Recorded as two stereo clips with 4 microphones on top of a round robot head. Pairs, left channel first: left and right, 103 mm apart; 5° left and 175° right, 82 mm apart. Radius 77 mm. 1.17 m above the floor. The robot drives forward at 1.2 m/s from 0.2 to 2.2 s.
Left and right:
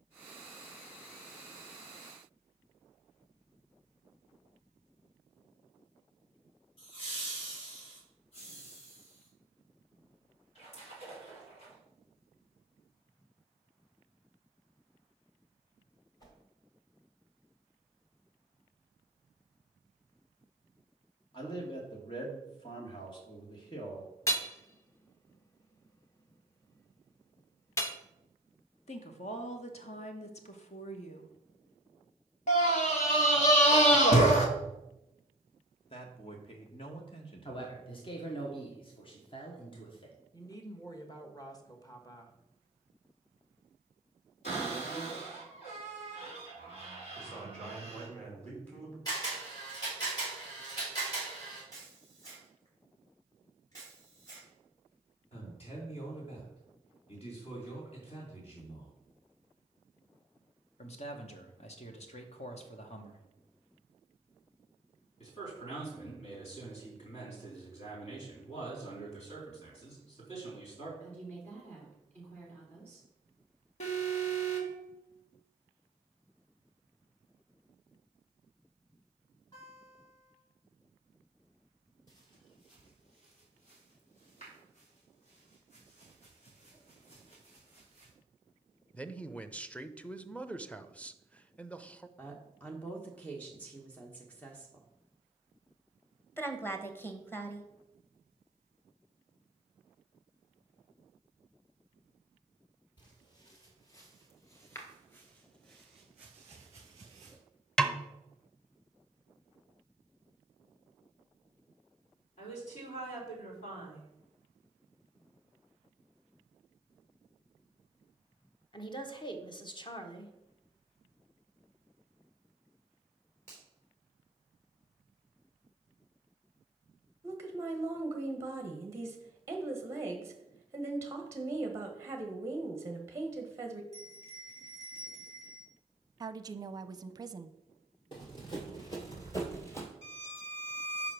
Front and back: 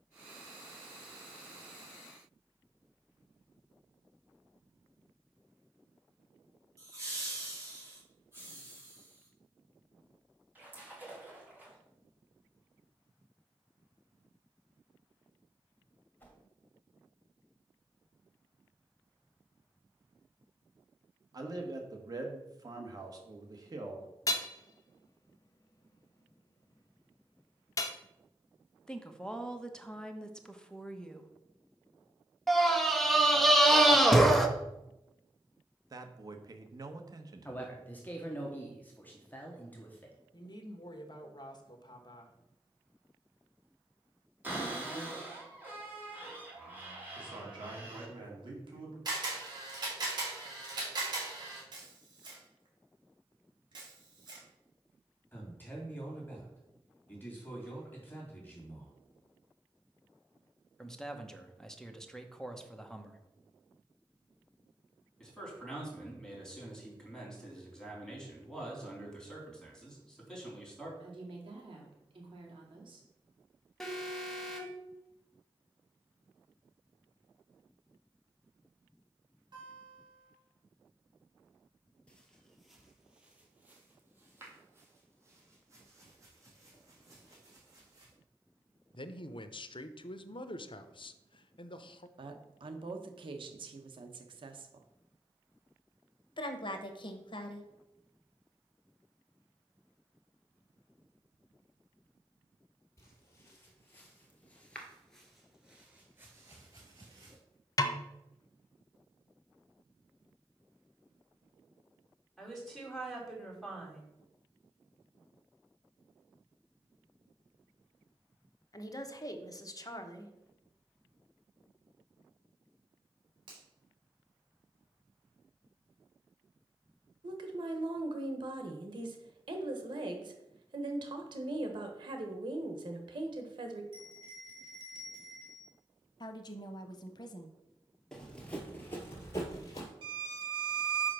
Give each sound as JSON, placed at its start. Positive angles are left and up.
{"t": 6.8, "sound": "laughter", "azimuth_deg": 135, "distance_m": 3.0}
{"t": 8.3, "sound": "laughter", "azimuth_deg": 120, "distance_m": 3.5}
{"t": 10.6, "sound": "a splash", "azimuth_deg": 115, "distance_m": 3.5}
{"t": 16.2, "sound": "a whoosh", "azimuth_deg": 60, "distance_m": 1.2}
{"t": 21.3, "sound": "a man speaking", "azimuth_deg": 140, "distance_m": 1.5}
{"t": 24.3, "sound": "hammering", "azimuth_deg": 35, "distance_m": 0.5}
{"t": 28.9, "sound": "a woman speaking", "azimuth_deg": 85, "distance_m": 1.0}
{"t": 32.5, "sound": "a scream", "azimuth_deg": 90, "distance_m": 1.3}
{"t": 35.9, "sound": "a man speaking", "azimuth_deg": 140, "distance_m": 0.9}
{"t": 37.5, "sound": "a man speaking", "azimuth_deg": 70, "distance_m": 1.2}
{"t": 40.3, "sound": "a woman speaking", "azimuth_deg": 35, "distance_m": 1.3}
{"t": 44.4, "sound": "a cupboard door", "azimuth_deg": 115, "distance_m": 4.0}
{"t": 47.1, "sound": "a man speaking", "azimuth_deg": 165, "distance_m": 2.5}
{"t": 49.0, "sound": "a camera shutter", "azimuth_deg": 150, "distance_m": 3.5}
{"t": 51.7, "sound": "a camera shutter", "azimuth_deg": 155, "distance_m": 3.0}
{"t": 55.3, "sound": "a man speaking", "azimuth_deg": 75, "distance_m": 3.0}
{"t": 60.8, "sound": "a man speaking", "azimuth_deg": 85, "distance_m": 1.1}
{"t": 65.2, "sound": "a man speaking", "azimuth_deg": 85, "distance_m": 3.5}
{"t": 71.0, "sound": "a woman speaking", "azimuth_deg": 170, "distance_m": 2.0}
{"t": 73.8, "sound": "an alarm", "azimuth_deg": 90, "distance_m": 1.8}
{"t": 79.5, "sound": "a guitar", "azimuth_deg": 150, "distance_m": 3.5}
{"t": 82.1, "sound": "footsteps", "azimuth_deg": 70, "distance_m": 1.4}
{"t": 88.9, "sound": "a man speaking", "azimuth_deg": 10, "distance_m": 0.6}
{"t": 92.2, "sound": "a woman speaking", "azimuth_deg": 170, "distance_m": 1.0}
{"t": 96.4, "sound": "a woman speaking", "azimuth_deg": 20, "distance_m": 1.2}
{"t": 103.0, "sound": "footsteps", "azimuth_deg": 50, "distance_m": 1.9}
{"t": 107.8, "sound": "a snare drum", "azimuth_deg": 10, "distance_m": 0.7}
{"t": 112.4, "sound": "a woman speaking", "azimuth_deg": 95, "distance_m": 3.5}
{"t": 118.7, "sound": "a woman speaking", "azimuth_deg": 45, "distance_m": 1.0}
{"t": 123.5, "sound": "a finger snap", "azimuth_deg": 160, "distance_m": 3.5}
{"t": 127.2, "sound": "a woman speaking", "azimuth_deg": -155, "distance_m": 1.1}
{"t": 133.9, "sound": "a bell", "azimuth_deg": -155, "distance_m": 2.5}
{"t": 136.2, "sound": "a woman speaking", "azimuth_deg": -40, "distance_m": 0.5}
{"t": 138.1, "sound": "running footsteps", "azimuth_deg": 80, "distance_m": 1.4}
{"t": 140.0, "sound": "a violin", "azimuth_deg": 155, "distance_m": 3.0}